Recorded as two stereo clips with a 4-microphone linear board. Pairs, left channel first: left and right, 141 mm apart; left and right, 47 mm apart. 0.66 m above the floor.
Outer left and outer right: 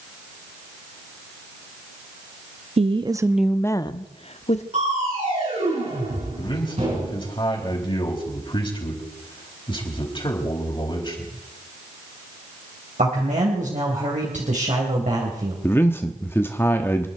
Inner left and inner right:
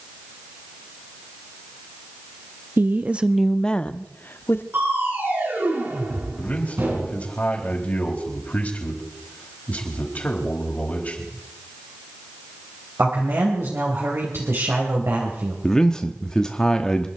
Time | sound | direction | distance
2.8 | a woman speaking | 45° right (ahead or behind) | 0.7 m
4.7 | crushing | 55° right (ahead or behind) | 7 m
6.4 | a man speaking | 35° left (ahead or behind) | 4 m
13.0 | a man speaking | 60° right (ahead or behind) | 3 m
15.6 | a man speaking | 15° left (ahead or behind) | 1.0 m